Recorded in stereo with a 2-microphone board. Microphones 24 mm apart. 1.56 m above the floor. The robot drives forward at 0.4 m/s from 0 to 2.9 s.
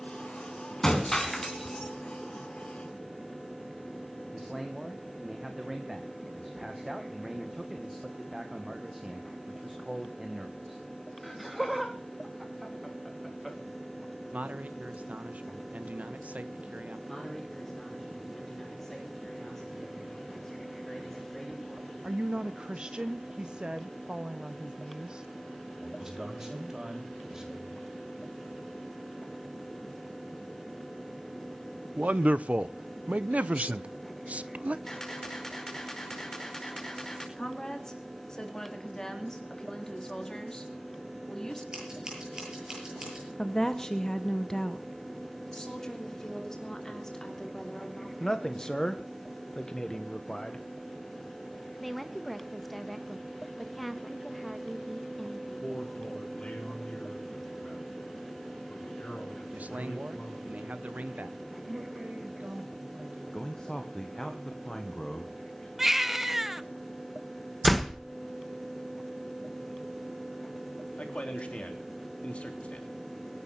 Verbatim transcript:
He's playing more, and they have the ring back. It was passed out, and Raymond took it and slipped it back on Margaret's hand, which was cold and nervous. Moderate your astonishment, and do not excite the curiosity. Moderate your astonishment, and do not excite the curiosity of your answer, for it is of great importance. Are you not a Christian? He said, falling on his knees. I will start sometime, he said. Wonderful, magnificent, splendid. Comrades, said one of the condemned, appealing to the soldiers, will you... Of that she had no doubt. The soldier in the field is not asked either whether or not... Nothing, sir, the Canadian replied. They went to breakfast directly, but Catherine could hardly eat anything. Lord, Lord, lay on the earth. Slaying war, you may have the ring back. Going softly out of the pine grove, I quite understand in the circumstances.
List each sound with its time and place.
0.8 s breaking glass: 15° left (ahead or behind), 3 m; by 1.9 s 10° left (ahead or behind), 3.5 m
4.3 s a man speaking: 15° right (ahead or behind), 1.6 m
11.2 s laughter: 5° right (ahead or behind), 3 m
14.3 s a man speaking: 75° right (ahead or behind), 1.2 m
17.1 s a man speaking: 5° left (ahead or behind), 6 m
22.0 s a woman speaking: 35° right (ahead or behind), 0.7 m
25.8 s a man speaking: 20° right (ahead or behind), 4.5 m
32.0 s a man speaking: 70° right (ahead or behind), 0.7 m
34.9 s a camera shutter: 15° left (ahead or behind), 5 m
37.4 s a woman speaking: 20° left (ahead or behind), 3.5 m
41.7 s scissors: 25° right (ahead or behind), 8.5 m
43.4 s a woman speaking: 25° left (ahead or behind), 0.9 m
45.5 s a woman speaking: 15° left (ahead or behind), 3 m
48.2 s a man speaking: 30° left (ahead or behind), 1.7 m
51.8 s a woman speaking: 5° left (ahead or behind), 1.5 m
55.5 s a man speaking: 55° left (ahead or behind), 4 m
59.5 s a man speaking: 85° right, 1.0 m
61.6 s a woman speaking: 70° right (ahead or behind), 5.5 m
63.3 s a man speaking: 20° left (ahead or behind), 1.5 m
65.8 s a baby crying: 10° right (ahead or behind), 0.7 m
67.6 s a door slam: 5° left (ahead or behind), 1.1 m
71.0 s a man speaking: 50° left (ahead or behind), 3.5 m